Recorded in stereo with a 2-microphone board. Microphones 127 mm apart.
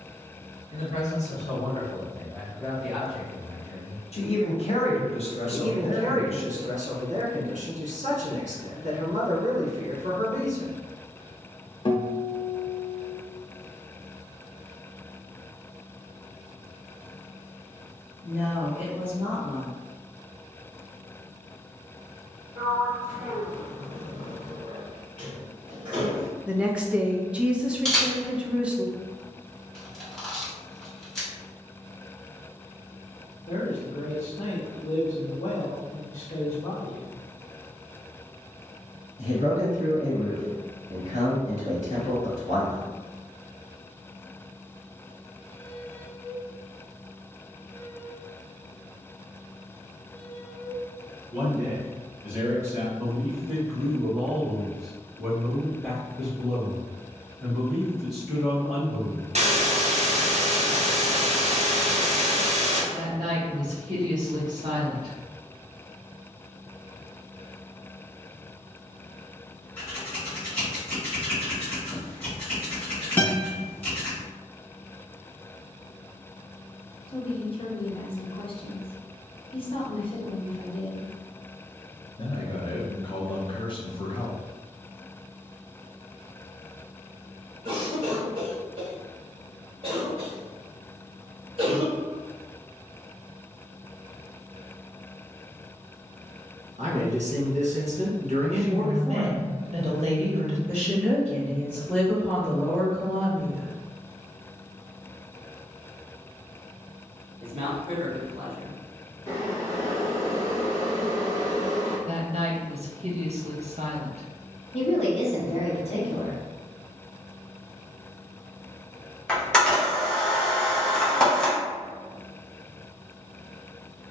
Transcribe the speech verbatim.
In the presence of so wonderful a thing, I forgot the object of my journey. To even carry her distress, to even carry her distress over their condition to such an extent that her mother really feared for her reason. No, it was not one. The next day, Jesus returned to Jerusalem. There is a great snake who lives in the well and stays by you. He had broken through a roof and come into a temple of twilight. One day, as Eric sat, the leaf that grew of all the leaves, when the leaf back was blown, and the leaf that stood on unblown. That night was hideously silent. Toby and Charlie asked me questions. He stopped my fiddling if I did. Then I got out and called on Carson for help. I ready to sing this instant during any war before. Men and a lady heard the Chinook Indians live upon the lower Columbia. Is Mount River good pleasure? That night was hideously silent. He really isn't very particular.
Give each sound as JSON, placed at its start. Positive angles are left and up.
{"t": 0.7, "sound": "a man speaking", "side_deg": 75, "distance_m": 1.2}
{"t": 4.1, "sound": "a man speaking", "side_deg": 55, "distance_m": 0.9}
{"t": 5.5, "sound": "a man speaking", "side_deg": -70, "distance_m": 1.4}
{"t": 11.8, "sound": "a guitar", "side_deg": 40, "distance_m": 0.6}
{"t": 18.2, "sound": "a woman speaking", "side_deg": -15, "distance_m": 1.4}
{"t": 22.6, "sound": "a sliding door", "side_deg": -40, "distance_m": 1.8}
{"t": 26.5, "sound": "a woman speaking", "side_deg": -10, "distance_m": 0.5}
{"t": 27.9, "sound": "a camera shutter", "side_deg": 5, "distance_m": 1.3}
{"t": 33.5, "sound": "a man speaking", "side_deg": 70, "distance_m": 1.0}
{"t": 39.2, "sound": "a man speaking", "side_deg": 70, "distance_m": 1.1}
{"t": 45.5, "sound": "a squeak", "side_deg": -40, "distance_m": 1.0}
{"t": 51.3, "sound": "a man speaking", "side_deg": -20, "distance_m": 1.2}
{"t": 53.0, "sound": "a man speaking", "side_deg": -5, "distance_m": 1.9}
{"t": 59.4, "sound": "a hiss", "side_deg": -60, "distance_m": 0.7}
{"t": 62.9, "sound": "a woman speaking", "side_deg": -35, "distance_m": 1.0}
{"t": 69.8, "sound": "scissors", "side_deg": 10, "distance_m": 1.7}
{"t": 73.2, "sound": "a guitar", "side_deg": 10, "distance_m": 1.1}
{"t": 77.1, "sound": "a woman speaking", "side_deg": 45, "distance_m": 0.7}
{"t": 82.2, "sound": "a man speaking", "side_deg": 40, "distance_m": 0.5}
{"t": 87.7, "sound": "a cough", "side_deg": -45, "distance_m": 1.5}
{"t": 96.8, "sound": "a man speaking", "side_deg": -65, "distance_m": 1.4}
{"t": 98.5, "sound": "a woman speaking", "side_deg": -60, "distance_m": 1.0}
{"t": 100.7, "sound": "a woman speaking", "side_deg": 5, "distance_m": 1.9}
{"t": 107.4, "sound": "a man speaking", "side_deg": -45, "distance_m": 1.7}
{"t": 109.3, "sound": "boiling", "side_deg": 20, "distance_m": 1.1}
{"t": 112.1, "sound": "a woman speaking", "side_deg": -55, "distance_m": 0.7}
{"t": 114.7, "sound": "a woman speaking", "side_deg": 50, "distance_m": 1.0}
{"t": 119.3, "sound": "a camera shutter", "side_deg": 5, "distance_m": 1.0}